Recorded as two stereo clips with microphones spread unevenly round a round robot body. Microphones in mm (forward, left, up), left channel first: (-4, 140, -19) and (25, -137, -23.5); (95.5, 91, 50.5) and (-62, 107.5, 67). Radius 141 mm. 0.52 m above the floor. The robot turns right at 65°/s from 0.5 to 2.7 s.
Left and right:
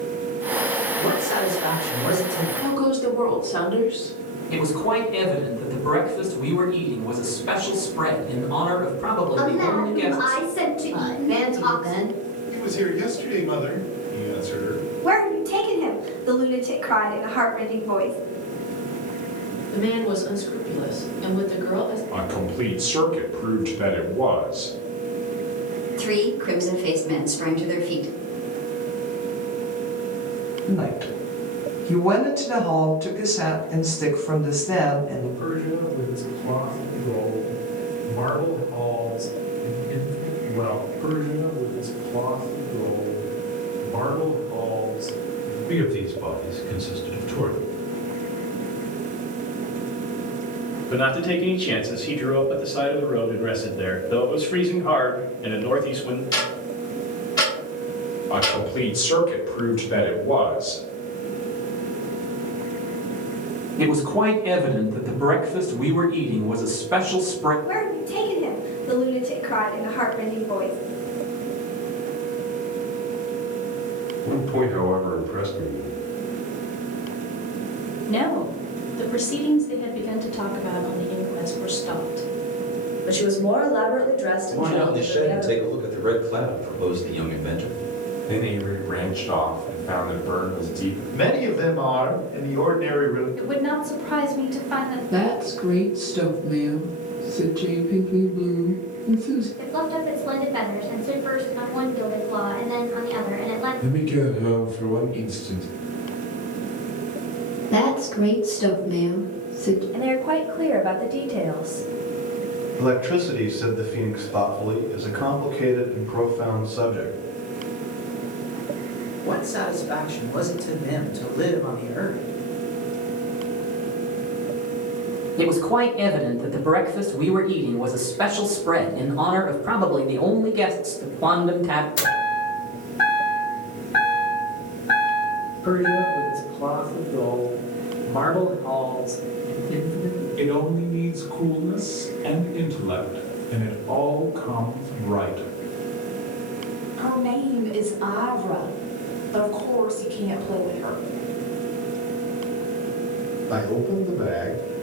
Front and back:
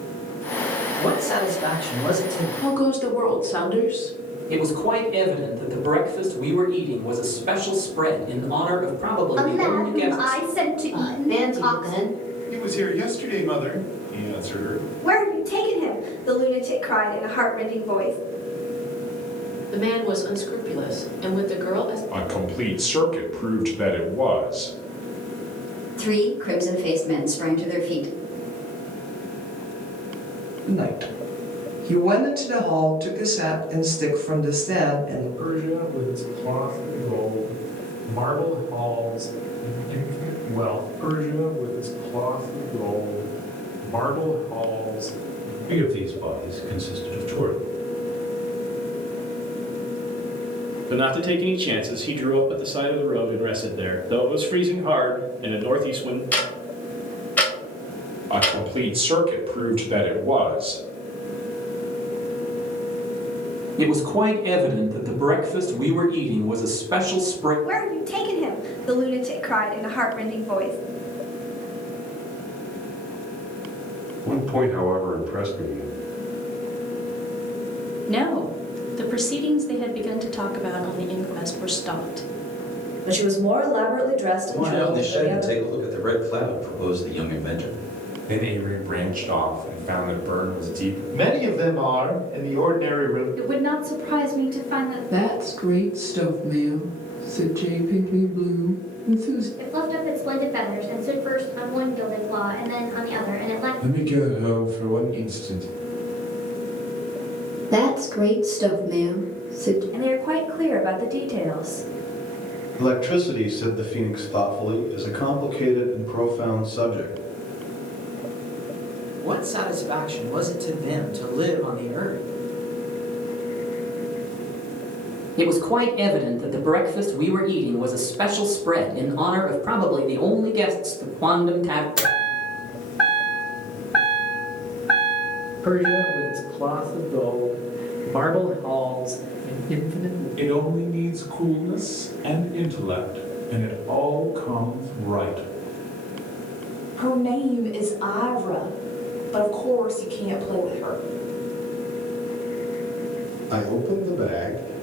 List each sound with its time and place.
1.0 s a man speaking: 65° right, 1.5 m; by 2.5 s 35° left, 1.5 m
2.6 s a woman speaking: 40° left, 1.0 m; by 4.1 s 45° left, 1.0 m
4.5 s a man speaking: 135° left, 1.4 m
9.4 s a woman speaking: 85° left, 1.0 m
10.9 s a woman speaking: 50° right, 1.4 m
12.5 s a man speaking: 65° left, 1.5 m
15.0 s a woman speaking: 70° right, 1.2 m
19.7 s a woman speaking: 80° left, 1.5 m
22.1 s a man speaking: 75° right, 0.6 m
26.0 s a woman speaking: 70° right, 1.6 m
30.7 s a woman speaking: 175° left, 1.2 m
35.4 s a man speaking: 120° left, 1.9 m
41.0 s a man speaking: 55° right, 0.7 m
45.7 s a man speaking: 165° right, 1.3 m
50.9 s a man speaking: 150° left, 0.7 m
56.3 s ticking: 40° left, 0.9 m
58.3 s a man speaking: 125° left, 1.3 m
63.8 s a man speaking: 145° right, 0.7 m
67.6 s a woman speaking: 55° left, 0.8 m
74.2 s a man speaking: 100° right, 1.8 m
78.1 s a woman speaking: 65° left, 0.9 m
83.1 s a woman speaking: 135° left, 1.1 m
84.5 s a man speaking: 50° right, 1.2 m
88.3 s a man speaking: 170° left, 1.2 m
91.1 s a man speaking: 125° left, 1.9 m
93.4 s a woman speaking: 175° right, 1.1 m
95.1 s a woman speaking: 130° right, 0.6 m
99.6 s a woman speaking: 130° right, 1.3 m
103.8 s a man speaking: 150° left, 1.2 m
107.7 s a woman speaking: 130° left, 1.0 m
109.9 s a woman speaking: 135° right, 0.9 m
112.8 s a man speaking: 5° right, 1.1 m
119.2 s a man speaking: 130° left, 0.8 m
125.4 s a man speaking: 140° right, 0.8 m
132.0 s a chime: 85° left, 1.2 m
135.6 s a man speaking: 85° left, 0.6 m
140.4 s a man speaking: 145° right, 0.9 m
147.0 s a woman speaking: 25° right, 1.1 m
153.5 s a man speaking: 165° right, 0.9 m